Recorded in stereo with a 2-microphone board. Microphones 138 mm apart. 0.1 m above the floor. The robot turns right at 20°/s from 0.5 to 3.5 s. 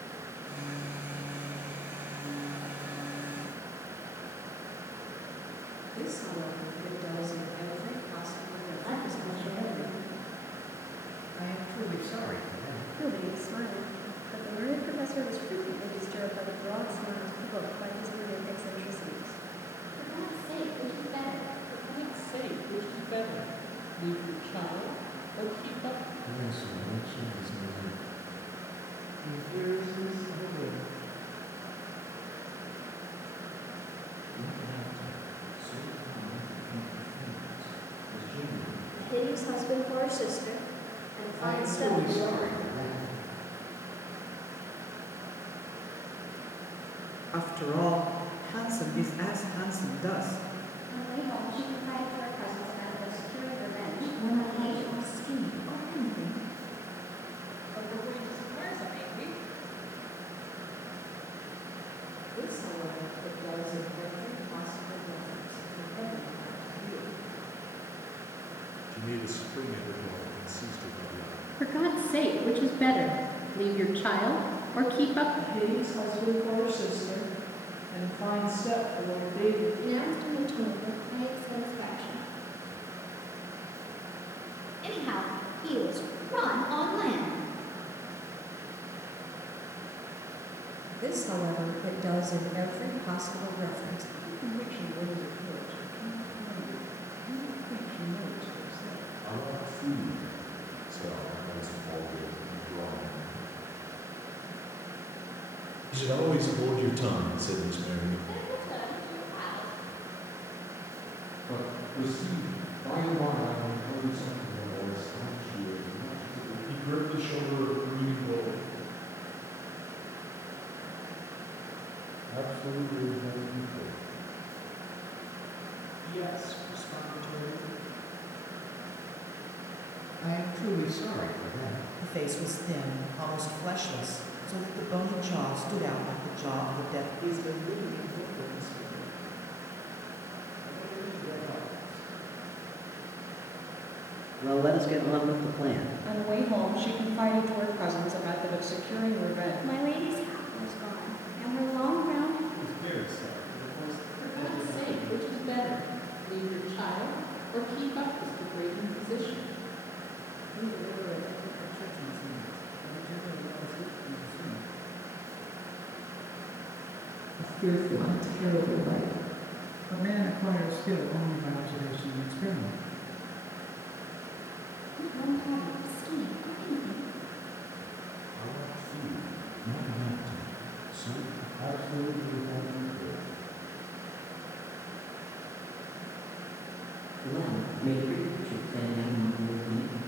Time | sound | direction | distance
6.0 | a woman speaking | 5° left (ahead or behind) | 1.8 m
8.8 | a woman speaking | 45° right (ahead or behind) | 3.5 m
11.4 | a man speaking | 15° left (ahead or behind) | 1.3 m
13.0 | a woman speaking | 20° right (ahead or behind) | 1.3 m
20.0 | a woman speaking | 40° right (ahead or behind) | 3.5 m
21.7 | a woman speaking | 45° left (ahead or behind) | 1.5 m
26.2 | a man speaking | 35° left (ahead or behind) | 1.7 m
29.2 | a woman speaking | 60° right (ahead or behind) | 3 m
34.4 | a man speaking | 65° right (ahead or behind) | 3.5 m
39.0 | a woman speaking | 20° left (ahead or behind) | 1.1 m
41.4 | a man speaking | 60° right (ahead or behind) | 3 m
47.3 | a man speaking | 20° left (ahead or behind) | 1.1 m
50.9 | a woman speaking | 15° left (ahead or behind) | 1.4 m
54.0 | a woman speaking | 25° left (ahead or behind) | 1.9 m
57.7 | a woman speaking | 5° left (ahead or behind) | 1.9 m
62.4 | a woman speaking | 10° left (ahead or behind) | 3 m
68.9 | a man speaking | 20° left (ahead or behind) | 1.1 m
71.6 | a woman speaking | 15° left (ahead or behind) | 1.2 m
75.4 | a woman speaking | 15° left (ahead or behind) | 1.7 m
79.8 | a woman speaking | 40° right (ahead or behind) | 1.8 m
84.8 | a woman speaking | centre (ahead or behind) | 2.5 m
91.0 | a woman speaking | 25° right (ahead or behind) | 1.2 m
94.1 | a woman speaking | 15° right (ahead or behind) | 1.6 m
99.2 | a man speaking | 35° right (ahead or behind) | 2.5 m
105.9 | a man speaking | 50° right (ahead or behind) | 1.7 m
108.3 | a woman speaking | 30° left (ahead or behind) | 3 m
111.5 | a man speaking | 20° left (ahead or behind) | 2.5 m
116.7 | a man speaking | 65° right (ahead or behind) | 3 m
122.3 | a man speaking | 50° right (ahead or behind) | 1.8 m
126.0 | a woman speaking | 60° left (ahead or behind) | 2.5 m
130.2 | a man speaking | 25° left (ahead or behind) | 1.3 m
132.0 | a man speaking | 30° right (ahead or behind) | 1.2 m
137.2 | a woman speaking | 45° right (ahead or behind) | 2.5 m
140.6 | a man speaking | 45° right (ahead or behind) | 2.5 m
144.4 | a man speaking | 20° right (ahead or behind) | 1.1 m
146.1 | a woman speaking | 20° right (ahead or behind) | 1.6 m
149.6 | a woman speaking | 5° left (ahead or behind) | 1.5 m
152.5 | a man speaking | 40° left (ahead or behind) | 1.7 m
154.2 | a woman speaking | 35° left (ahead or behind) | 2 m
160.6 | a man speaking | 15° left (ahead or behind) | 1.7 m
167.4 | a woman speaking | 25° right (ahead or behind) | 1.7 m
169.9 | a man speaking | 15° right (ahead or behind) | 1.2 m
175.0 | a woman speaking | 40° left (ahead or behind) | 1.4 m
178.3 | a man speaking | 55° right (ahead or behind) | 2 m
179.6 | a man speaking | 35° right (ahead or behind) | 1.5 m
181.6 | a man speaking | 60° right (ahead or behind) | 2 m
187.2 | a man speaking | 15° left (ahead or behind) | 1.9 m